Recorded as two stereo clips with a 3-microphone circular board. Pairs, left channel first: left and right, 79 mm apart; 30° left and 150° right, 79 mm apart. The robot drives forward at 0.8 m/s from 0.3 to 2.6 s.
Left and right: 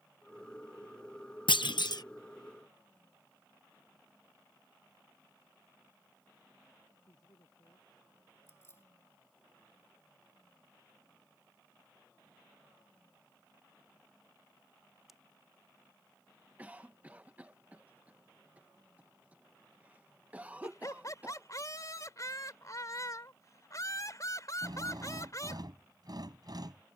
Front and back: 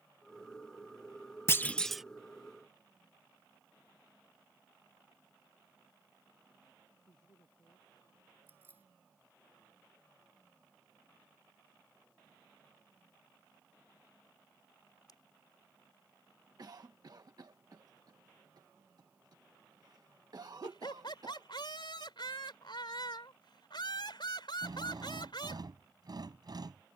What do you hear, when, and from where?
1.5 s a clunk: 85° left; by 2.0 s 125° left
7.1 s a man speaking: 60° left
8.5 s keys jangling: 145° left
15.1 s a pop: straight ahead
16.6 s a cough: 155° right
20.6 s laughter: 45° left
24.6 s a drill: 120° right